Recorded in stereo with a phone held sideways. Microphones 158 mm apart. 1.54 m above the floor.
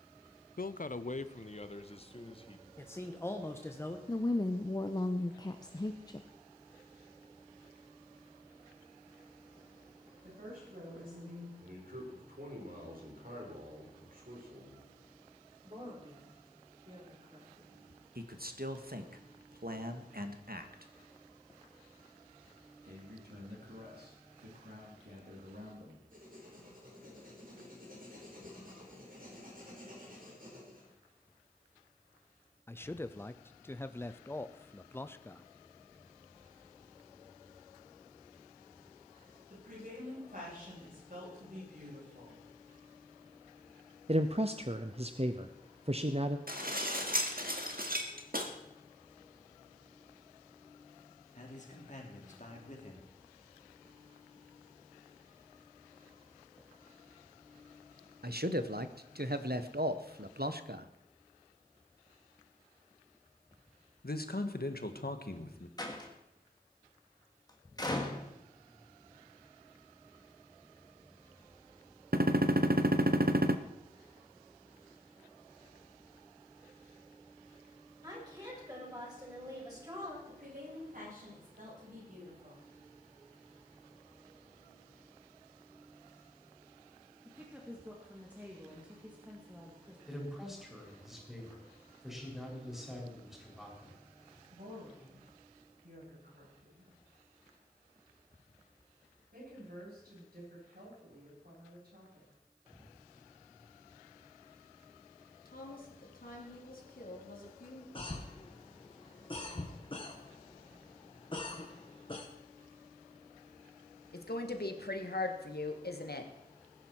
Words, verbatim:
Bill got away from the others as soon as he... It seemed almost as though... The women wore long new caps and handkerchiefs. The first row is the new... New trip of twenty miles in Tyrol from Switzerland. Borrowed. He could still think, plan, and act. They returned the caress. The crowd gathered around them. I should have liked to have left off Laploshka. The prevailing fashion is felt to be beautiful. It impressed her in his favor, for she nodded. And his companions bowed with him. I should have liked to have left off Laploshka. This confidential talking with me. I can't go to Boston and leave a straw. The prevailing fashion is felt to be beautiful. He picked up his book from the table and took his pencil out of the crystal. It impressed her in his favor, for she nodded aside to Mister Bachman. They conversed and differed healthily upon other topics. Thomas, at the time he was killed, was a few... It's going to be pretty hard for you, isn't it?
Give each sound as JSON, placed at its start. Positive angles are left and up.
{"t": 0.6, "sound": "a man speaking", "side_deg": 65, "distance_m": 0.5}
{"t": 2.8, "sound": "a man speaking", "side_deg": 15, "distance_m": 1.1}
{"t": 4.1, "sound": "a woman speaking", "side_deg": 25, "distance_m": 0.7}
{"t": 10.2, "sound": "a woman speaking", "side_deg": -65, "distance_m": 8.5}
{"t": 11.6, "sound": "a man speaking", "side_deg": -65, "distance_m": 4.5}
{"t": 15.6, "sound": "a woman speaking", "side_deg": -35, "distance_m": 4.5}
{"t": 18.1, "sound": "a man speaking", "side_deg": -70, "distance_m": 1.4}
{"t": 22.9, "sound": "a man speaking", "side_deg": -85, "distance_m": 3.0}
{"t": 26.1, "sound": "writing", "side_deg": -60, "distance_m": 4.5}
{"t": 32.7, "sound": "a man speaking", "side_deg": 15, "distance_m": 0.5}
{"t": 39.5, "sound": "a woman speaking", "side_deg": -60, "distance_m": 9.0}
{"t": 44.1, "sound": "a man speaking", "side_deg": -40, "distance_m": 0.6}
{"t": 46.5, "sound": "dishes clattering", "side_deg": -65, "distance_m": 1.7}
{"t": 51.4, "sound": "a man speaking", "side_deg": 50, "distance_m": 3.0}
{"t": 58.2, "sound": "a man speaking", "side_deg": -80, "distance_m": 0.9}
{"t": 64.0, "sound": "a man speaking", "side_deg": 75, "distance_m": 1.4}
{"t": 65.8, "sound": "a door slam", "side_deg": 25, "distance_m": 1.8}
{"t": 72.1, "sound": "a gunshot", "side_deg": -70, "distance_m": 0.8}
{"t": 78.0, "sound": "a woman speaking", "side_deg": -25, "distance_m": 6.5}
{"t": 80.3, "sound": "a woman speaking", "side_deg": -60, "distance_m": 10.0}
{"t": 87.2, "sound": "a woman speaking", "side_deg": -10, "distance_m": 2.0}
{"t": 90.1, "sound": "a man speaking", "side_deg": 0, "distance_m": 5.0}
{"t": 94.5, "sound": "a woman speaking", "side_deg": -85, "distance_m": 8.0}
{"t": 99.3, "sound": "a woman speaking", "side_deg": -80, "distance_m": 9.5}
{"t": 105.5, "sound": "a woman speaking", "side_deg": 65, "distance_m": 4.0}
{"t": 108.0, "sound": "a cough", "side_deg": 30, "distance_m": 1.3}
{"t": 114.1, "sound": "a woman speaking", "side_deg": 85, "distance_m": 1.7}